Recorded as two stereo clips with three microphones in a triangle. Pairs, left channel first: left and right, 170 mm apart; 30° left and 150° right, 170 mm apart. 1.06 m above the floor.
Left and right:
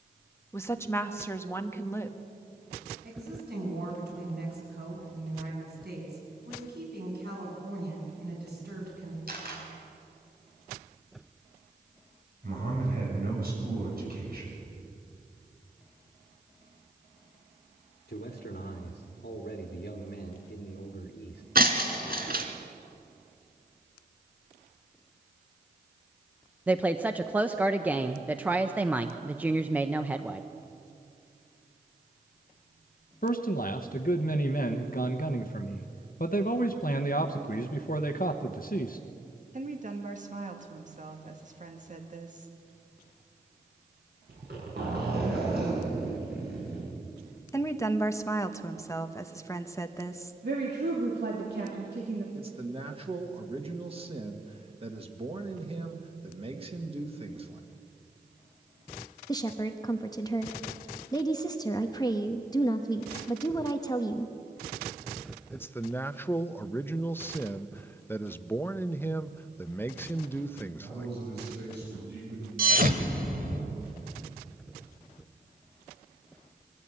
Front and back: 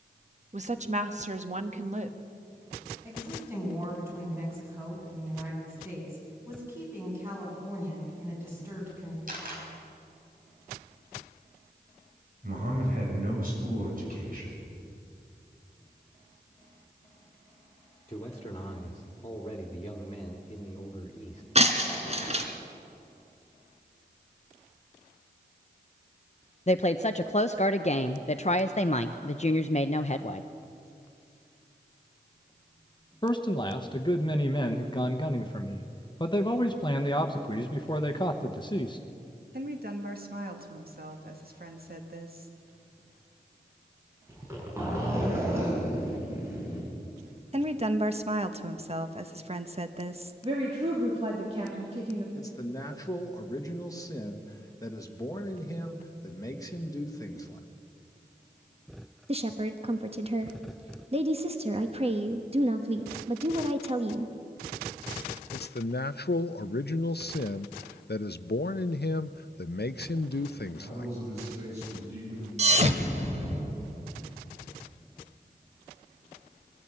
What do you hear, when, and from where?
0.5 s a woman speaking: 165° left, 1.2 m
3.0 s a woman speaking: 75° right, 7.5 m
9.3 s a camera shutter: 115° right, 4.5 m
12.4 s a man speaking: 115° right, 7 m
18.1 s a man speaking: 95° left, 1.8 m
21.6 s breaking glass: 105° right, 2.0 m
26.7 s a woman speaking: 10° right, 0.6 m
33.2 s a man speaking: 85° left, 0.9 m
39.5 s a woman speaking: 130° right, 2.0 m
44.3 s a zipper: 75° right, 6.5 m
47.5 s a woman speaking: 160° left, 1.1 m
50.4 s a woman speaking: 95° right, 2.5 m
52.4 s a man speaking: 40° right, 1.6 m
59.3 s a woman speaking: 160° left, 1.0 m
65.5 s a man speaking: 15° left, 0.6 m
70.8 s a man speaking: 100° right, 10 m
72.6 s a thud: 110° right, 1.3 m